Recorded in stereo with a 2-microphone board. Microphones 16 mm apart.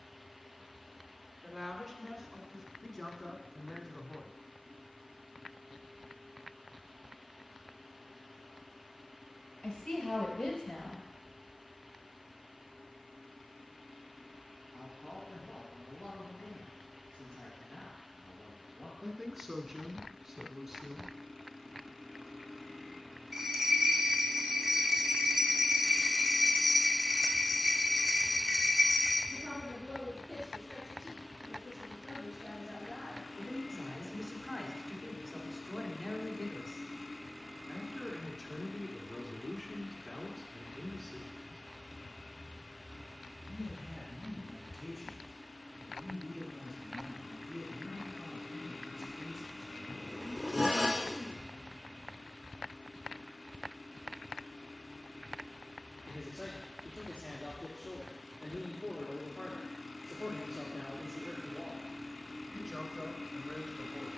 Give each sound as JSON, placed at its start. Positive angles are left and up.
{"t": 1.4, "sound": "a woman speaking", "side_deg": 20, "distance_m": 1.7}
{"t": 2.8, "sound": "a man speaking", "side_deg": 10, "distance_m": 1.2}
{"t": 9.6, "sound": "a woman speaking", "side_deg": 65, "distance_m": 2.5}
{"t": 14.7, "sound": "a man speaking", "side_deg": 65, "distance_m": 3.5}
{"t": 19.0, "sound": "a woman speaking", "side_deg": -25, "distance_m": 1.2}
{"t": 23.3, "sound": "a bell", "side_deg": -15, "distance_m": 1.3}
{"t": 29.3, "sound": "a woman speaking", "side_deg": 0, "distance_m": 2.5}
{"t": 33.4, "sound": "a man speaking", "side_deg": 5, "distance_m": 1.8}
{"t": 37.7, "sound": "a man speaking", "side_deg": 15, "distance_m": 1.8}
{"t": 43.5, "sound": "a man speaking", "side_deg": 0, "distance_m": 4.0}
{"t": 49.9, "sound": "a zipper", "side_deg": -50, "distance_m": 0.5}
{"t": 56.1, "sound": "a man speaking", "side_deg": 25, "distance_m": 2.0}
{"t": 62.5, "sound": "a man speaking", "side_deg": -5, "distance_m": 1.6}